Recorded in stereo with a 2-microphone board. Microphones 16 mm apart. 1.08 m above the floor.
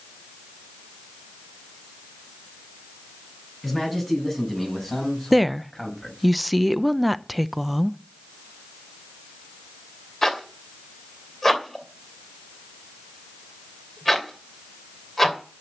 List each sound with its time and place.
3.6 s a man speaking: 5° left (ahead or behind), 8 m; by 6.3 s 15° left (ahead or behind), 4.5 m
5.3 s a woman speaking: 5° right (ahead or behind), 0.6 m
10.2 s a zipper: 10° left (ahead or behind), 2.5 m